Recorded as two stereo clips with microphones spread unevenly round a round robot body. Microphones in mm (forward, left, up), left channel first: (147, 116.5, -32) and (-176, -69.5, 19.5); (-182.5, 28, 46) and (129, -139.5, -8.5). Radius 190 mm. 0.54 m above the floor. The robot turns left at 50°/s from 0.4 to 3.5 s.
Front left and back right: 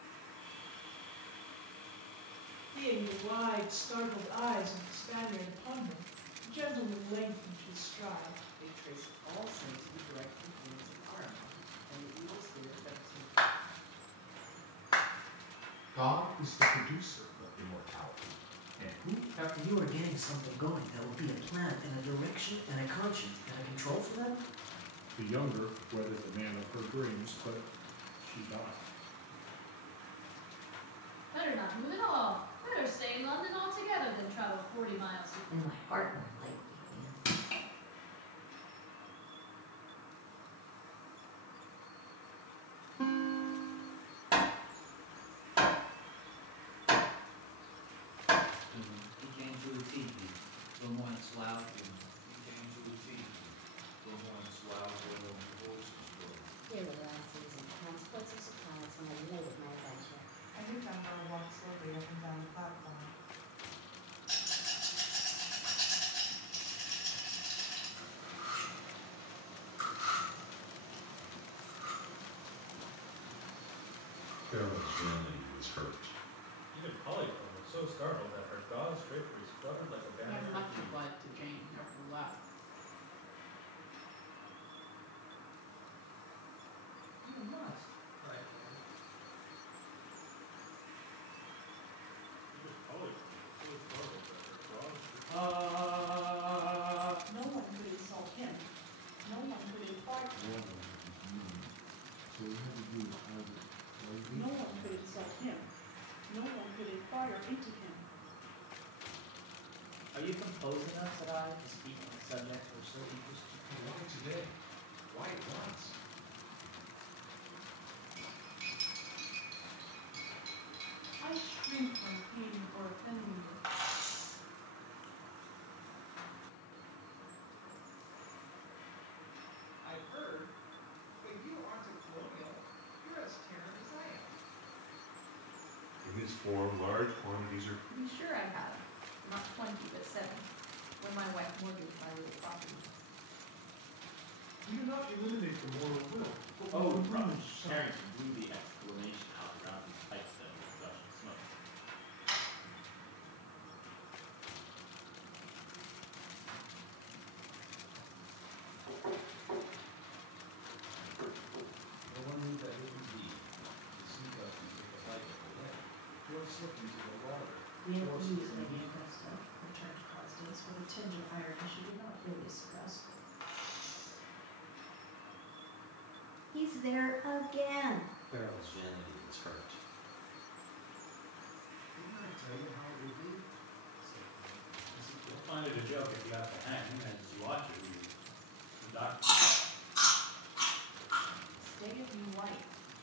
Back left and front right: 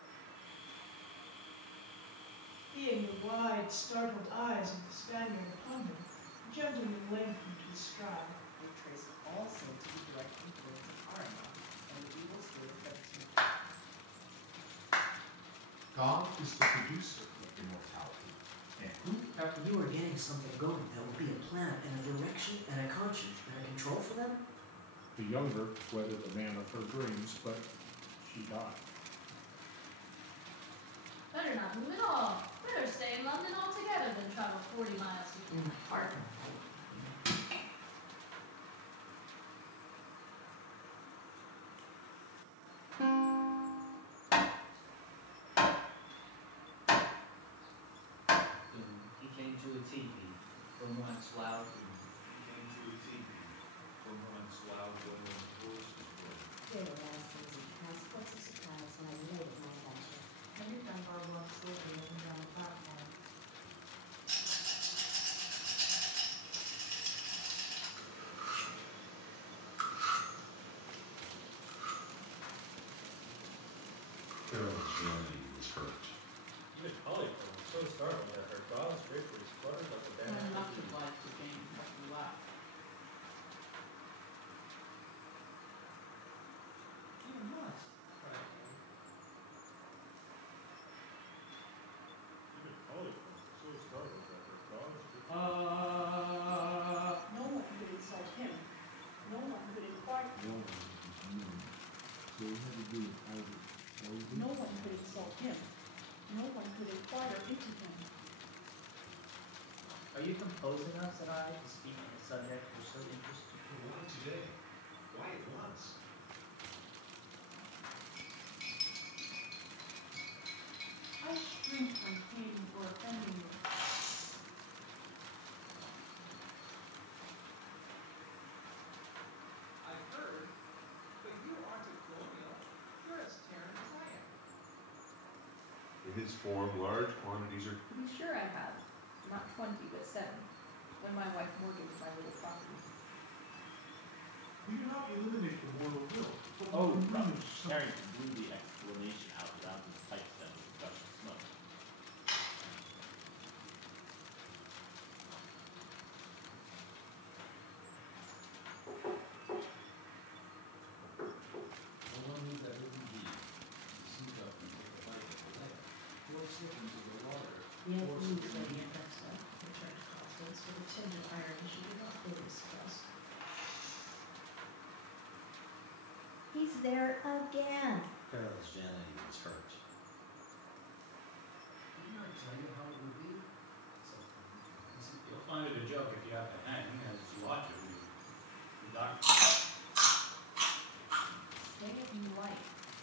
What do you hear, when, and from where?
2.7 s a woman speaking: 170° right, 1.4 m; by 8.4 s 150° left, 1.4 m
8.6 s a man speaking: straight behind, 0.8 m
13.4 s a clap: 65° left, 0.5 m
15.9 s a man speaking: 55° right, 1.6 m
19.6 s a man speaking: straight ahead, 0.8 m
25.2 s a man speaking: 120° right, 0.8 m
31.3 s a woman speaking: 125° right, 1.4 m
35.5 s a woman speaking: 105° left, 0.8 m
37.2 s crushing: 5° right, 1.1 m
43.0 s a guitar: 30° right, 1.3 m
44.3 s hammering: 130° left, 0.8 m
48.7 s a man speaking: 80° right, 1.5 m
51.7 s a man speaking: 135° left, 1.0 m
56.7 s a woman speaking: 145° left, 1.0 m
60.5 s a woman speaking: 75° right, 1.5 m
64.3 s a rattle: 60° right, 1.1 m
68.0 s cutlery clinking: 65° right, 1.4 m
74.5 s a man speaking: 110° right, 1.2 m
76.7 s a man speaking: 70° right, 1.4 m
80.3 s a woman speaking: 130° right, 0.9 m
87.2 s a man speaking: 135° right, 1.3 m
92.5 s a man speaking: 60° right, 0.6 m
95.3 s singing: 140° right, 1.4 m
97.3 s a woman speaking: 130° left, 1.4 m
100.3 s a man speaking: 165° left, 1.3 m
104.3 s a woman speaking: 150° left, 0.7 m
110.1 s a man speaking: 145° left, 0.7 m
113.7 s a man speaking: 65° right, 1.6 m
118.2 s cutlery clinking: 115° right, 1.0 m
121.2 s a woman speaking: 140° right, 1.2 m
123.6 s a dropped coin: 130° left, 1.1 m
129.8 s a woman speaking: 10° left, 0.8 m
136.0 s a man speaking: 120° right, 0.9 m
137.9 s a woman speaking: 140° right, 0.9 m
144.7 s a man speaking: 40° right, 1.2 m
146.7 s a man speaking: 35° right, 0.6 m
152.3 s a camera shutter: 160° left, 1.1 m
158.9 s knocking: 125° right, 1.0 m
162.1 s a man speaking: 75° left, 1.4 m
167.8 s a woman speaking: 95° left, 1.1 m
173.4 s a dropped coin: 105° left, 0.9 m
176.5 s a woman speaking: straight behind, 0.6 m
178.3 s a man speaking: 140° left, 0.7 m
182.0 s a man speaking: 10° left, 1.3 m
185.2 s a man speaking: 10° left, 1.5 m
189.2 s chewing: 55° right, 0.9 m
191.6 s a woman speaking: straight behind, 0.7 m